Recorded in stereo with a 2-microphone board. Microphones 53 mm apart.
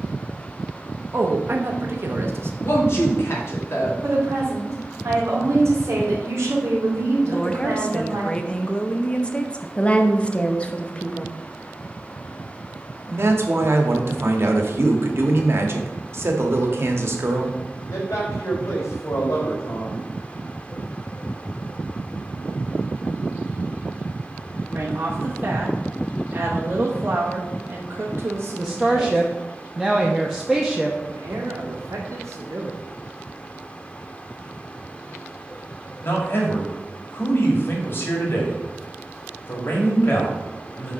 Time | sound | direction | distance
1.1 | a man speaking | 50° right (ahead or behind) | 0.9 m
2.6 | a woman speaking | 55° left (ahead or behind) | 2 m
4.0 | a woman speaking | 65° right (ahead or behind) | 2 m
7.2 | a woman speaking | 20° left (ahead or behind) | 0.6 m
9.8 | a woman speaking | 20° left (ahead or behind) | 0.7 m
13.1 | a man speaking | 50° right (ahead or behind) | 1.2 m
17.9 | a man speaking | 70° left (ahead or behind) | 3.5 m
24.7 | a woman speaking | 45° right (ahead or behind) | 1.1 m
28.6 | a woman speaking | 5° right (ahead or behind) | 0.6 m
31.1 | a man speaking | 70° right (ahead or behind) | 1.6 m
36.0 | a man speaking | 45° left (ahead or behind) | 2.0 m